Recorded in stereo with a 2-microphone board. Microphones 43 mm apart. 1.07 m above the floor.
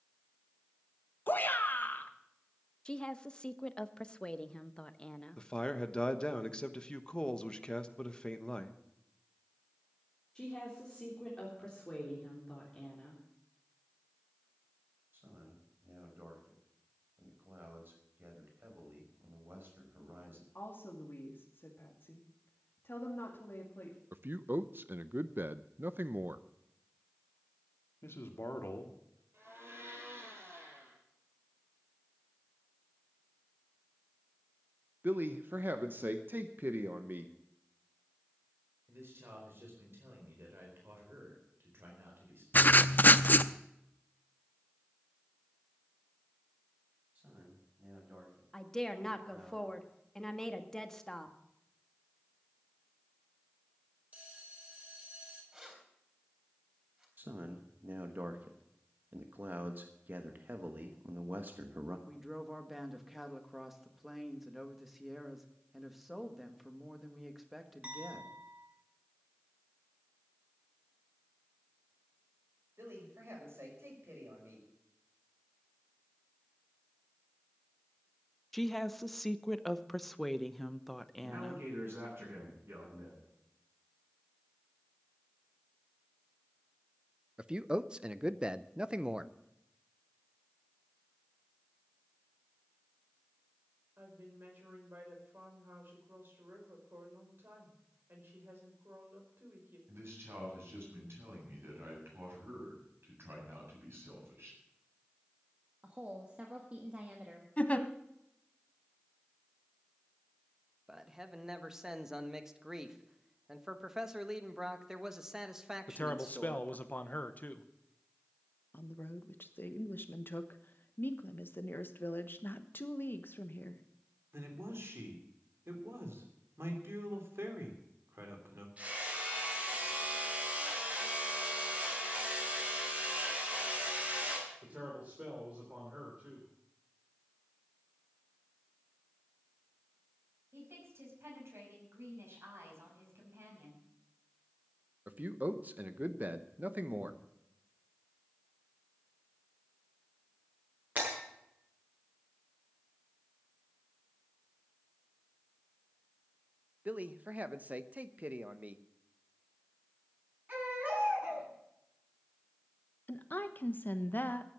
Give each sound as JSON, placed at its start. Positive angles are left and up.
{"t": 1.3, "sound": "a shout", "side_deg": 50, "distance_m": 1.1}
{"t": 2.9, "sound": "a woman speaking", "side_deg": 20, "distance_m": 0.8}
{"t": 5.4, "sound": "a man speaking", "side_deg": 25, "distance_m": 1.1}
{"t": 10.3, "sound": "a woman speaking", "side_deg": 20, "distance_m": 3.5}
{"t": 15.1, "sound": "a man speaking", "side_deg": -60, "distance_m": 4.5}
{"t": 20.6, "sound": "a woman speaking", "side_deg": 55, "distance_m": 2.0}
{"t": 24.1, "sound": "a man speaking", "side_deg": -55, "distance_m": 0.6}
{"t": 28.0, "sound": "a man speaking", "side_deg": 85, "distance_m": 2.0}
{"t": 29.3, "sound": "a blender", "side_deg": -75, "distance_m": 6.0}
{"t": 35.0, "sound": "a man speaking", "side_deg": -50, "distance_m": 0.9}
{"t": 38.9, "sound": "a man speaking", "side_deg": -70, "distance_m": 4.5}
{"t": 42.5, "sound": "writing", "side_deg": 45, "distance_m": 0.6}
{"t": 47.1, "sound": "a man speaking", "side_deg": -45, "distance_m": 7.0}
{"t": 48.5, "sound": "a woman speaking", "side_deg": 10, "distance_m": 1.5}
{"t": 54.1, "sound": "a bell", "side_deg": -35, "distance_m": 5.0}
{"t": 55.5, "sound": "keys jangling", "side_deg": -20, "distance_m": 3.5}
{"t": 57.2, "sound": "a man speaking", "side_deg": -45, "distance_m": 1.2}
{"t": 62.1, "sound": "a woman speaking", "side_deg": -5, "distance_m": 1.8}
{"t": 67.8, "sound": "a clink", "side_deg": -30, "distance_m": 3.5}
{"t": 72.8, "sound": "a man speaking", "side_deg": -75, "distance_m": 6.5}
{"t": 78.5, "sound": "a woman speaking", "side_deg": 0, "distance_m": 0.7}
{"t": 81.2, "sound": "a man speaking", "side_deg": -70, "distance_m": 8.5}
{"t": 87.4, "sound": "a man speaking", "side_deg": -20, "distance_m": 0.6}
{"t": 94.0, "sound": "a woman speaking", "side_deg": -60, "distance_m": 5.5}
{"t": 99.9, "sound": "a man speaking", "side_deg": -75, "distance_m": 8.0}
{"t": 105.8, "sound": "a woman speaking", "side_deg": -30, "distance_m": 1.7}
{"t": 107.6, "sound": "a giggle", "side_deg": 35, "distance_m": 1.1}
{"t": 110.9, "sound": "a man speaking", "side_deg": -10, "distance_m": 1.4}
{"t": 115.9, "sound": "a man speaking", "side_deg": 45, "distance_m": 0.9}
{"t": 118.7, "sound": "a woman speaking", "side_deg": 55, "distance_m": 1.2}
{"t": 124.3, "sound": "a man speaking", "side_deg": -80, "distance_m": 3.5}
{"t": 128.8, "sound": "hammering", "side_deg": -30, "distance_m": 4.5}
{"t": 134.6, "sound": "a man speaking", "side_deg": -35, "distance_m": 3.0}
{"t": 140.5, "sound": "a woman speaking", "side_deg": -80, "distance_m": 5.5}
{"t": 145.1, "sound": "a man speaking", "side_deg": -40, "distance_m": 1.0}
{"t": 150.9, "sound": "breaking glass", "side_deg": -50, "distance_m": 7.5}
{"t": 156.8, "sound": "a man speaking", "side_deg": -40, "distance_m": 0.8}
{"t": 160.5, "sound": "a baby crying", "side_deg": -50, "distance_m": 8.5}
{"t": 163.1, "sound": "a woman speaking", "side_deg": 50, "distance_m": 1.1}